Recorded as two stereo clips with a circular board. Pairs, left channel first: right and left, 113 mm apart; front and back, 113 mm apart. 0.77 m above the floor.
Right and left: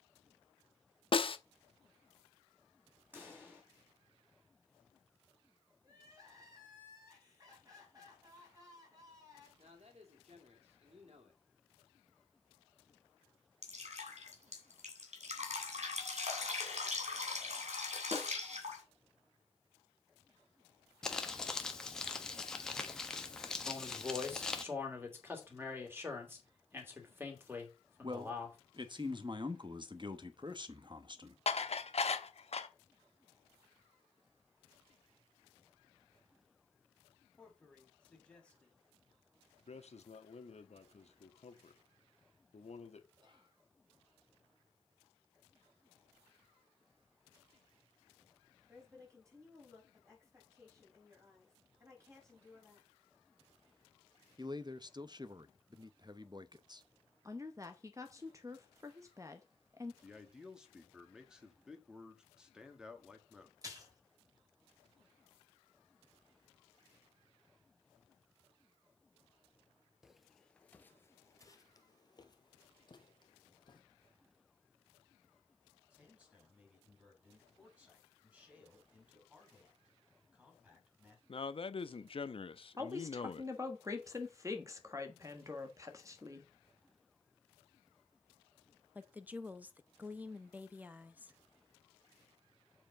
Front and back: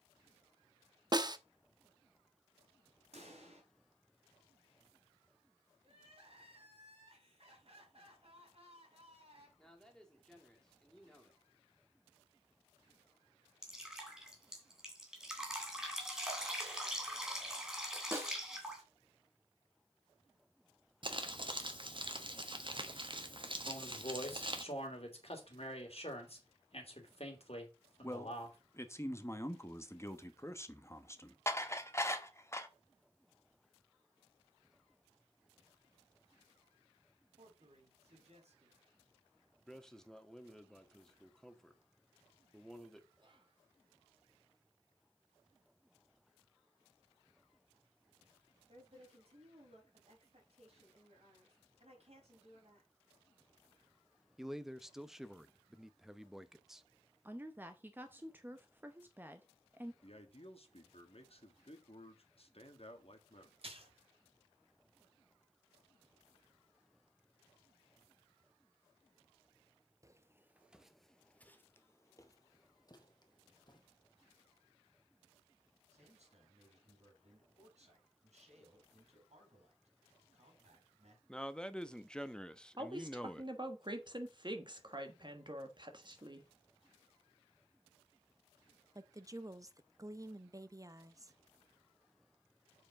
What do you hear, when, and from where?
1.1 s a snare drum: 130° right, 0.7 m
3.1 s a pop: 160° left, 3.5 m
5.8 s crying: 145° left, 4.5 m
9.6 s a man speaking: 85° left, 2.5 m
13.6 s dripping: 95° left, 3 m
18.1 s a snare drum: 110° left, 3 m
21.0 s crumpling: 175° right, 1.2 m
23.6 s a man speaking: 20° left, 2.5 m
28.0 s a man speaking: 60° left, 1.0 m
31.5 s dishes clattering: 65° right, 0.9 m
37.4 s a man speaking: 170° right, 3 m
39.7 s a man speaking: 85° right, 1.3 m
43.2 s whispering: 135° left, 3 m
48.7 s a woman speaking: 150° left, 4.5 m
54.4 s a man speaking: 95° left, 0.5 m
57.2 s a woman speaking: 125° left, 0.7 m
60.0 s a man speaking: 5° left, 1.4 m
63.6 s a splash: 150° left, 2.5 m
70.0 s footsteps: 170° left, 0.8 m; by 73.8 s 45° right, 1.8 m
75.9 s a man speaking: 165° left, 5 m
81.3 s a man speaking: 80° right, 0.7 m
82.8 s a woman speaking: 145° left, 1.3 m
89.0 s a woman speaking: 155° left, 0.6 m